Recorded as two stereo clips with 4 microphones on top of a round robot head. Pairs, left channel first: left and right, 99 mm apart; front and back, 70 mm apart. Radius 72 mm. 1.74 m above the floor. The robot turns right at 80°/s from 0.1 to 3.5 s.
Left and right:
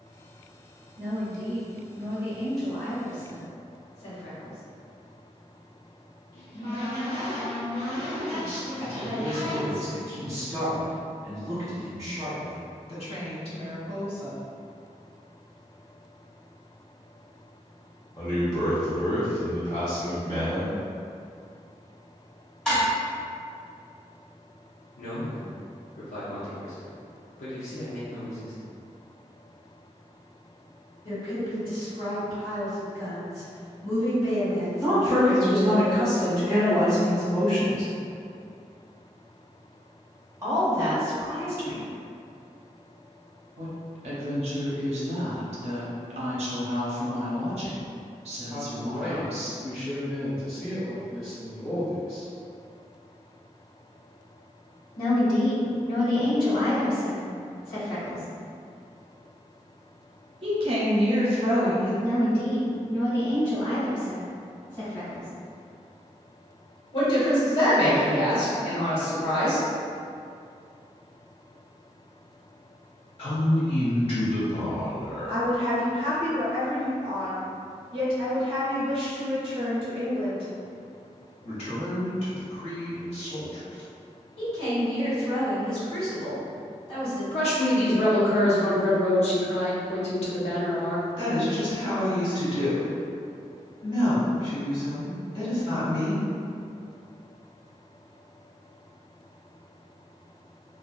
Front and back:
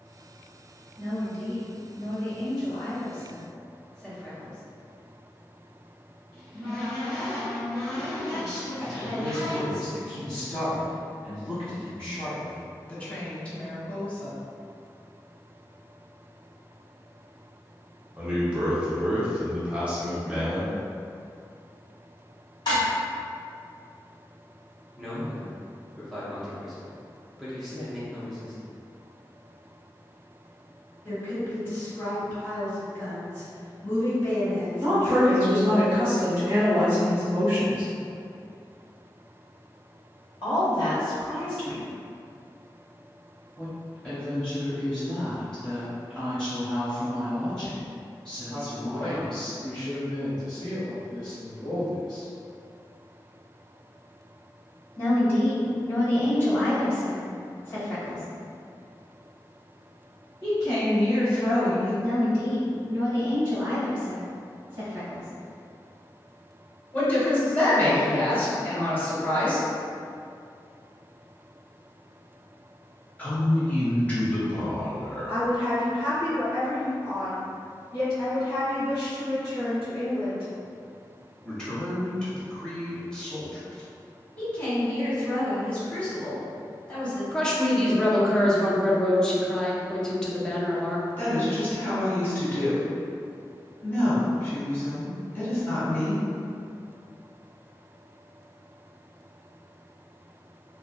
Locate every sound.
1.0 s a woman speaking: 125° right, 1.1 m; by 4.6 s 75° left, 1.1 m
6.3 s a cupboard door: 80° left, 1.7 m
8.8 s a man speaking: 35° right, 0.9 m
12.9 s a woman speaking: 70° left, 0.9 m
18.2 s a man speaking: 120° left, 0.6 m
22.6 s dishes clattering: 10° left, 1.5 m
25.0 s a man speaking: 90° left, 0.6 m
31.1 s a woman speaking: 60° left, 1.8 m
34.8 s a woman speaking: 165° left, 0.5 m
40.4 s a woman speaking: 40° right, 0.8 m
43.6 s a woman speaking: 85° right, 0.6 m
48.5 s a man speaking: 15° right, 1.0 m
55.0 s a woman speaking: 55° left, 1.3 m
60.4 s a woman speaking: 65° right, 0.6 m
62.0 s a woman speaking: 140° left, 0.8 m
66.9 s a woman speaking: 60° left, 1.7 m
73.2 s a man speaking: 70° left, 0.9 m
75.3 s a woman speaking: 65° right, 0.5 m
81.4 s a man speaking: 80° left, 1.4 m
84.4 s a woman speaking: 65° left, 1.8 m
87.3 s a woman speaking: 80° left, 0.6 m
91.2 s a woman speaking: 60° left, 1.9 m